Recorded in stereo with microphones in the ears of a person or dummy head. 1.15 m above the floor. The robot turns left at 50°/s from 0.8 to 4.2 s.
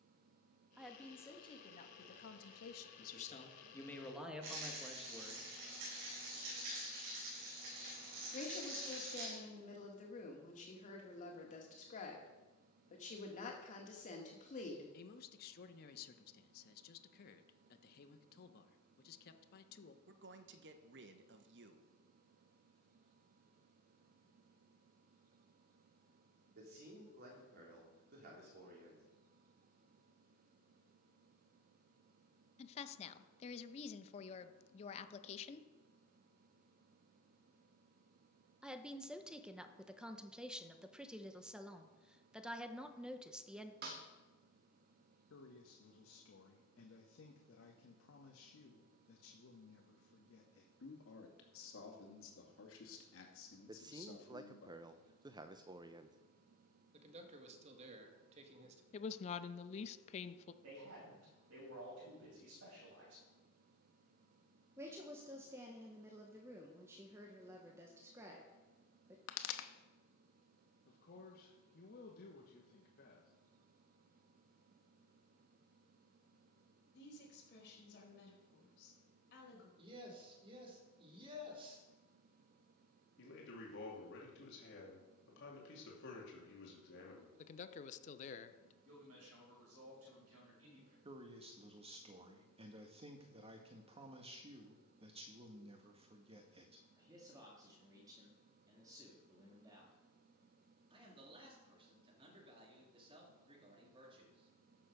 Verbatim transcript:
I had been so taken up with the contemplation Mister Stone, you may rely upon my pledged word. Rachel was still standing in the middle of the room when she heard her lover thus described, but she would not condescend to plead. A most extraordinary circumstance has just occurred at the Hawick Toll Bar, which is kept by two... We're going to get rid of you. It seemed like a peril to have this warrior. Confess now, there is a reason for your your application? I had been so taken up with the contemplation of the pretty little salon that I had not noticed the end. Curious little story, and I think that I can promise you that you will never forget it. True art softens the harshest accents. It seemed like a pearl to have his orient. The conductor was still there, taking his... It was not in the least painful. They hadn't. They were all too busy specializing. Rachel was still standing in the middle of the room when she heard her lover thus described. But... Of course, you will do what you think best. These expressions are metaphors, allegories. Yes, yes, yes! He laid the revolver ready to his hand upon the piece of furniture he was examining. The conductor was still there. Gilgamesh, however, resolved to encounter any... Curious little story, and I think that I can promise you that you will never forget it. A hiss of oxygen reached him, and the suit ballooned out. I am the last person to undervalue the self-regarding virtues.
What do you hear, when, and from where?
0.8 s a woman speaking: 175° right, 1.2 m; by 2.9 s 80° left, 1.2 m
3.0 s a man speaking: 55° left, 1.7 m; by 5.4 s 5° right, 1.7 m
4.4 s a rattle: 80° right, 4.5 m
8.3 s a woman speaking: 40° left (ahead or behind), 2 m
14.9 s a man speaking: 50° left (ahead or behind), 1.0 m
20.1 s a man speaking: 60° right (ahead or behind), 1.1 m
26.6 s a man speaking: 55° right (ahead or behind), 3 m
32.6 s a woman speaking: 35° left (ahead or behind), 0.8 m
38.6 s a woman speaking: 5° right (ahead or behind), 0.9 m
43.8 s a snare drum: 55° right (ahead or behind), 1.8 m
45.3 s a man speaking: 75° left (ahead or behind), 1.3 m
50.8 s a man speaking: 75° left (ahead or behind), 2.5 m
53.7 s a man speaking: 20° right (ahead or behind), 0.7 m
56.9 s a man speaking: 40° right (ahead or behind), 1.9 m
58.9 s a woman speaking: 35° left (ahead or behind), 0.7 m
60.6 s a man speaking: 70° right (ahead or behind), 7 m
64.8 s a woman speaking: 15° right (ahead or behind), 1.2 m
69.3 s a pop: 70° left (ahead or behind), 0.8 m
70.9 s a man speaking: 50° left (ahead or behind), 1.3 m
76.9 s a woman speaking: 60° left (ahead or behind), 4.5 m
79.8 s a man speaking: 25° right (ahead or behind), 4 m
83.2 s a man speaking: 65° left (ahead or behind), 3 m
87.4 s a man speaking: 40° left (ahead or behind), 0.7 m
88.8 s a man speaking: 85° right, 6 m
91.0 s a man speaking: 30° right (ahead or behind), 1.4 m
97.0 s a man speaking: 20° right (ahead or behind), 1.9 m
100.9 s a man speaking: 25° right (ahead or behind), 3 m